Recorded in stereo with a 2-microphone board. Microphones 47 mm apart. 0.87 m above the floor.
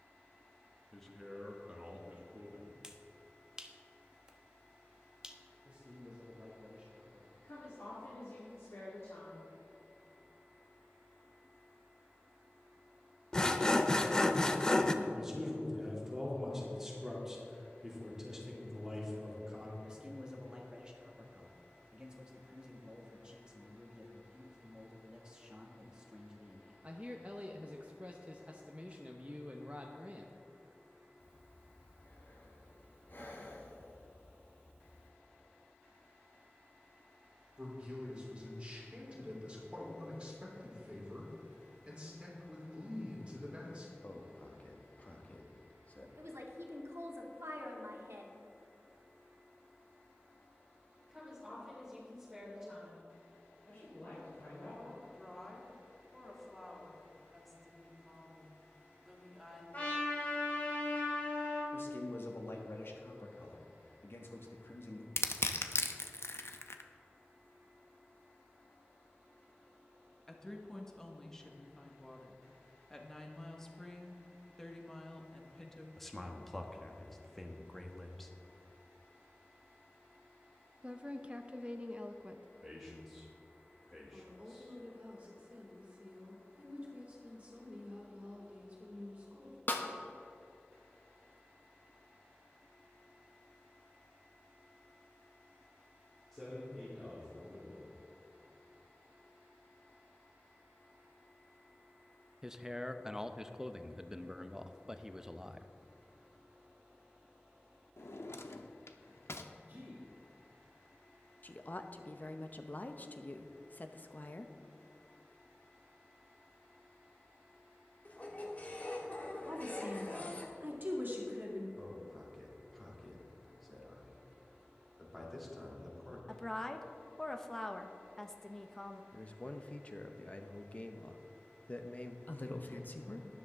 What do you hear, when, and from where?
0.9 s a man speaking: 10° left (ahead or behind), 1.6 m; by 2.7 s 55° right (ahead or behind), 2.0 m
2.8 s a finger snap: 15° right (ahead or behind), 0.8 m
5.6 s a man speaking: 30° right (ahead or behind), 2 m
7.4 s a woman speaking: 75° left (ahead or behind), 2 m
13.3 s sawing: 15° left (ahead or behind), 0.6 m
15.0 s a man speaking: 10° right (ahead or behind), 2.5 m
19.8 s a man speaking: 20° right (ahead or behind), 1.7 m
26.8 s a man speaking: 30° right (ahead or behind), 0.6 m
31.2 s breathing: 50° left (ahead or behind), 1.8 m
37.6 s a man speaking: 25° right (ahead or behind), 3.5 m
44.0 s a man speaking: 35° left (ahead or behind), 1.4 m
46.2 s a woman speaking: 80° right, 1.6 m
51.1 s a woman speaking: 10° right (ahead or behind), 3 m
53.7 s a woman speaking: 40° left (ahead or behind), 4 m
55.0 s a woman speaking: centre (ahead or behind), 2.5 m
59.7 s a trumpet: 35° left (ahead or behind), 3.5 m
61.7 s a man speaking: 60° left (ahead or behind), 1.5 m
65.2 s crushing: 70° left (ahead or behind), 0.7 m
70.3 s a woman speaking: 10° left (ahead or behind), 1.2 m
76.0 s a man speaking: 5° left (ahead or behind), 1.1 m
80.8 s a woman speaking: 25° right (ahead or behind), 0.5 m
82.6 s a man speaking: 5° right (ahead or behind), 1.4 m
84.1 s a woman speaking: 25° right (ahead or behind), 3 m
89.7 s a snare drum: 45° left (ahead or behind), 1.0 m
96.3 s a man speaking: 5° left (ahead or behind), 3 m
102.4 s a man speaking: 15° right (ahead or behind), 0.5 m
108.0 s a drawer: 70° left (ahead or behind), 0.6 m
109.6 s a man speaking: 50° right (ahead or behind), 2.5 m
111.4 s a woman speaking: 40° left (ahead or behind), 0.7 m
118.0 s a squeak: 35° left (ahead or behind), 1.2 m
119.5 s a woman speaking: 50° right (ahead or behind), 2 m
121.8 s a man speaking: centre (ahead or behind), 2.5 m
126.3 s a woman speaking: 10° left (ahead or behind), 0.7 m
129.1 s a man speaking: 30° left (ahead or behind), 0.7 m
132.3 s a man speaking: 40° left (ahead or behind), 0.9 m